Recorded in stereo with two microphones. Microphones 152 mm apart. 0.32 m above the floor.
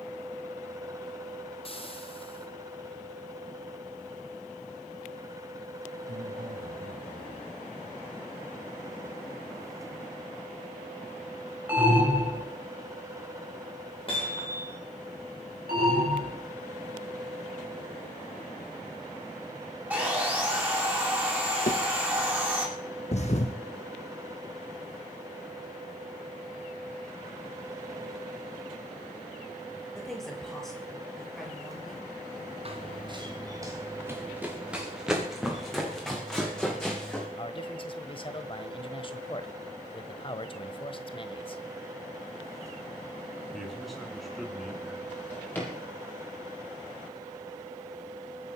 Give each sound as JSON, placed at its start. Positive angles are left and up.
{"t": 1.6, "sound": "frying", "side_deg": 40, "distance_m": 3.0}
{"t": 6.1, "sound": "a man speaking", "side_deg": -85, "distance_m": 8.5}
{"t": 11.7, "sound": "an alarm", "side_deg": -15, "distance_m": 5.5}
{"t": 14.1, "sound": "hammering", "side_deg": 35, "distance_m": 9.5}
{"t": 15.7, "sound": "an alarm", "side_deg": -80, "distance_m": 4.5}
{"t": 19.9, "sound": "sawing", "side_deg": -10, "distance_m": 4.5}
{"t": 21.7, "sound": "a thud", "side_deg": 65, "distance_m": 2.5}
{"t": 23.1, "sound": "a thud", "side_deg": 45, "distance_m": 2.5}
{"t": 29.9, "sound": "a woman speaking", "side_deg": 5, "distance_m": 6.5}
{"t": 32.6, "sound": "running footsteps", "side_deg": -40, "distance_m": 2.5}
{"t": 37.4, "sound": "a man speaking", "side_deg": 35, "distance_m": 1.4}
{"t": 43.5, "sound": "a man speaking", "side_deg": 0, "distance_m": 4.5}
{"t": 45.1, "sound": "a drawer", "side_deg": 10, "distance_m": 6.0}